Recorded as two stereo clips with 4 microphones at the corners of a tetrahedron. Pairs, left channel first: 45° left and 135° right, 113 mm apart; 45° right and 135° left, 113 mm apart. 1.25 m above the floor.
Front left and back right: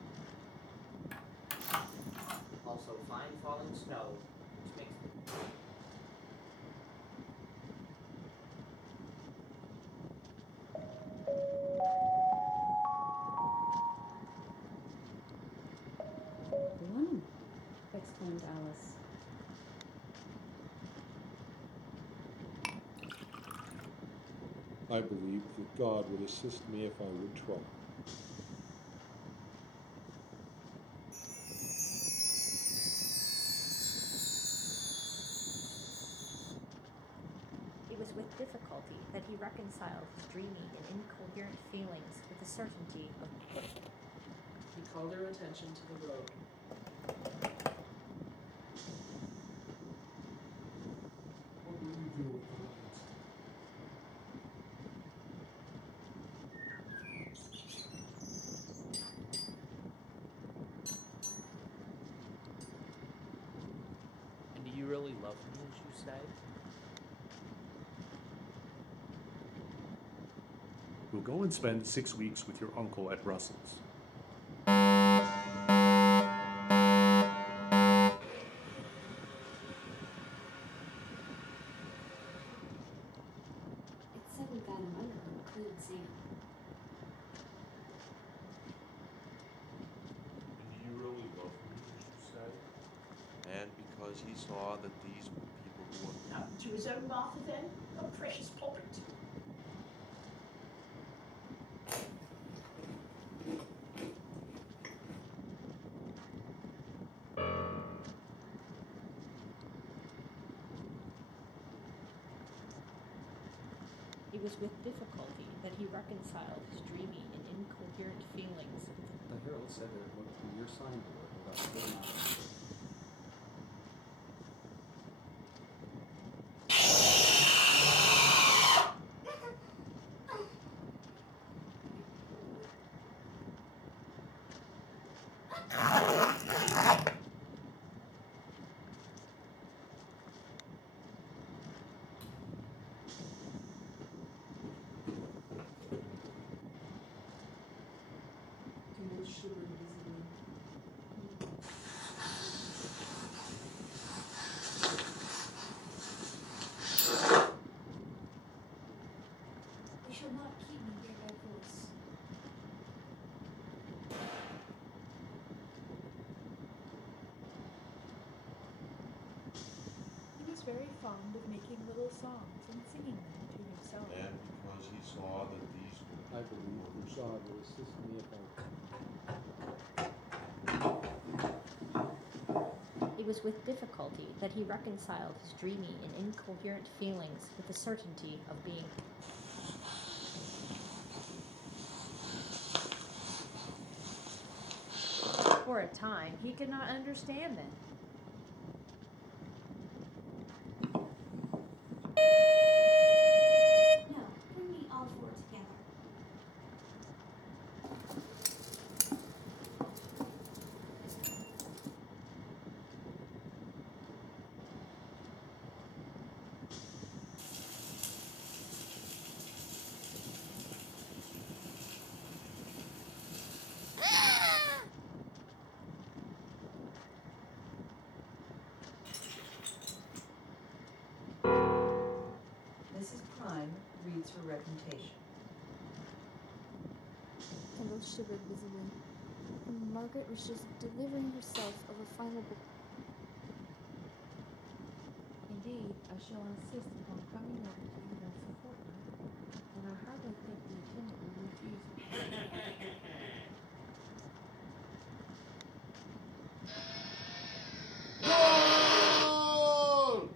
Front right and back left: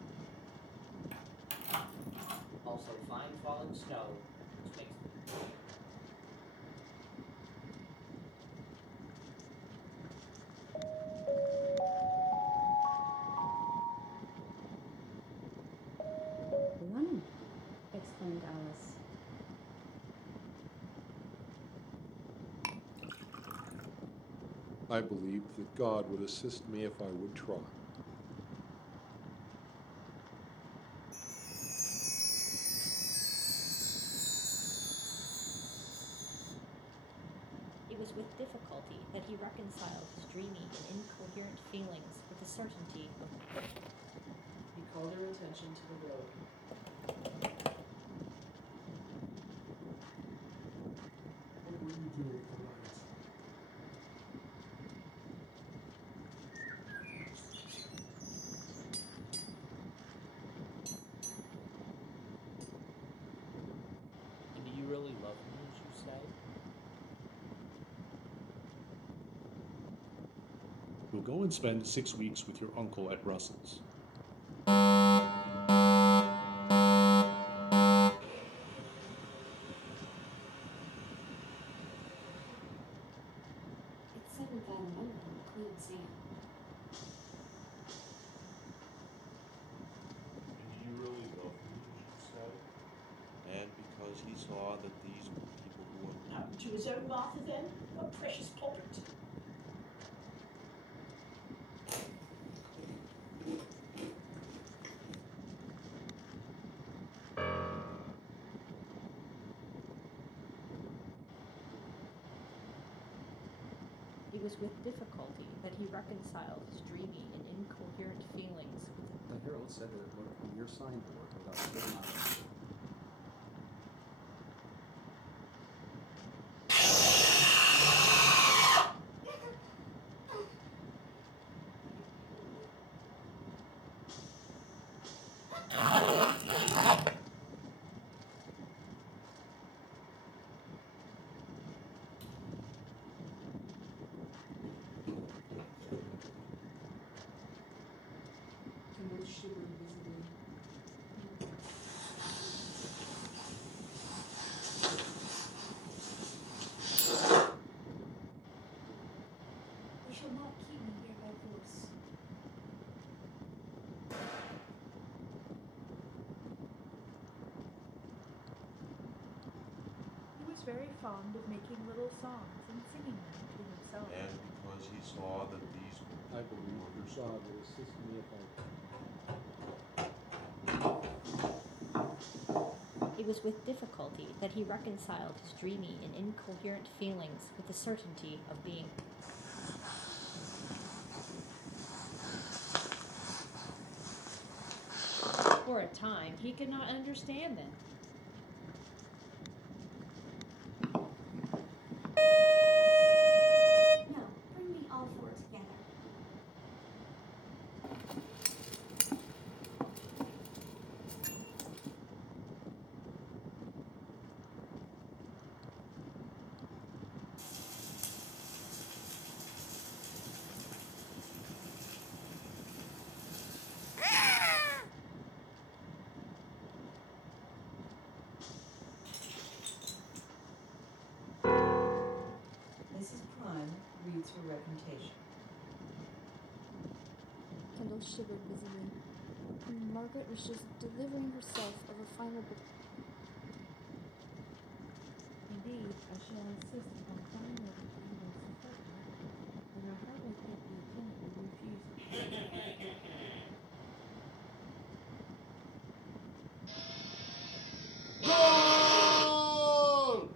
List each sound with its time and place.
1.1 s keys jangling: 135° left, 1.3 m; by 2.4 s 130° left, 2 m
2.6 s a man speaking: 160° left, 6 m
5.3 s a gunshot: 135° left, 5 m
10.8 s an alarm: 55° right, 1.3 m
16.8 s a woman speaking: 70° left, 0.9 m
22.6 s a clink: 135° left, 0.6 m
24.9 s a man speaking: 135° right, 0.7 m
31.1 s a chime: 20° left, 1.9 m
37.9 s a woman speaking: 160° left, 1.1 m
43.4 s a squeak: 35° left, 0.6 m
44.8 s a woman speaking: 135° left, 4 m
46.7 s typing on a keyboard: 15° right, 0.7 m
51.6 s a man speaking: 150° left, 4.5 m
56.5 s a bird: 155° right, 2.5 m
58.9 s tapping: 165° left, 6 m
64.5 s a man speaking: 50° right, 0.7 m
71.1 s a man speaking: 155° left, 0.7 m
74.7 s a fire alarm: 30° right, 1.3 m
78.2 s a blender: 125° left, 5 m
84.1 s a woman speaking: 145° left, 6 m
90.6 s a man speaking: 160° left, 4 m
93.4 s a man speaking: 130° left, 0.8 m
96.3 s a woman speaking: 170° left, 6.5 m
101.9 s chewing: 120° left, 3 m
107.4 s a piano: 30° left, 2.5 m
114.3 s a woman speaking: 100° right, 1.0 m
119.2 s a man speaking: 85° left, 1.8 m
121.5 s tearing paper: 165° right, 1.2 m
126.7 s a scream: 10° left, 3 m
129.2 s a gasp: 135° left, 5 m
135.7 s a zipper: 100° left, 0.7 m
142.2 s a thud: 120° left, 5 m
144.6 s footsteps: 160° left, 5 m; by 146.5 s 145° left, 5.5 m
148.9 s a woman speaking: 80° right, 3 m
151.4 s breathing: 140° left, 5.5 m
157.0 s a bell: 30° left, 0.7 m
160.0 s a woman speaking: 130° left, 4.5 m
164.1 s an explosion: 105° right, 2.5 m
170.4 s a woman speaking: 60° left, 1.2 m
174.1 s a man speaking: 45° left, 2.5 m
176.3 s a man speaking: 175° left, 0.8 m
178.6 s running footsteps: 150° left, 5 m; by 181.6 s 115° left, 3.5 m
180.7 s tapping: 175° right, 4 m
183.2 s a woman speaking: 80° right, 1.2 m
189.0 s breathing: 110° right, 1.0 m
195.7 s a woman speaking: 70° right, 1.1 m
200.8 s tapping: 145° right, 0.5 m
202.2 s a violin: 160° right, 0.8 m
204.1 s a woman speaking: 175° right, 4.5 m
207.8 s scissors: 115° right, 1.0 m
211.2 s a bell: 170° right, 0.5 m
217.4 s frying: 165° right, 3.5 m
224.0 s a scream: 100° right, 0.6 m
229.1 s keys jangling: 125° left, 4 m
231.4 s a piano: 5° left, 1.4 m
232.9 s a woman speaking: 125° left, 4.5 m
237.8 s a woman speaking: 10° right, 0.6 m
241.6 s a snare drum: 170° right, 2.5 m
245.5 s a woman speaking: 45° right, 0.8 m
252.0 s laughter: 120° left, 5 m
256.7 s a drill: 125° left, 4.5 m
258.2 s a shout: 90° right, 1.6 m